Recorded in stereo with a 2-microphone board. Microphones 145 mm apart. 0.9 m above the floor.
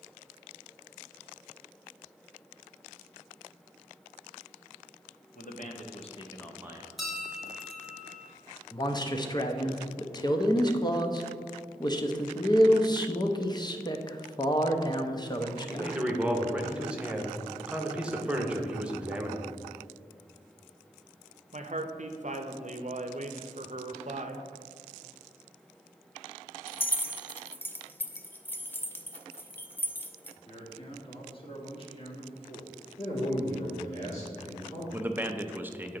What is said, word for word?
When the bandage was taken off my arm. Monstrous dragon, with Tilda in his claws, was just a little smoky speck far down the southern sky. He laid the revolver right into his hand on the piece of furniture he was examining. My heart beat violently while I waited for her reply. When the bandage was taken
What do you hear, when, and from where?
5.3 s a man speaking: 65° left (ahead or behind), 1.4 m; by 6.9 s 35° right (ahead or behind), 0.7 m
7.0 s a bell: centre (ahead or behind), 0.8 m
8.7 s a man speaking: 30° left (ahead or behind), 0.7 m
15.7 s a man speaking: 5° right (ahead or behind), 0.9 m
21.5 s a man speaking: 55° right (ahead or behind), 0.6 m
26.7 s keys jangling: 15° left (ahead or behind), 0.5 m
30.4 s a man speaking: 40° left (ahead or behind), 1.3 m
33.0 s a man speaking: 50° left (ahead or behind), 2.5 m
34.9 s a man speaking: 15° right (ahead or behind), 0.5 m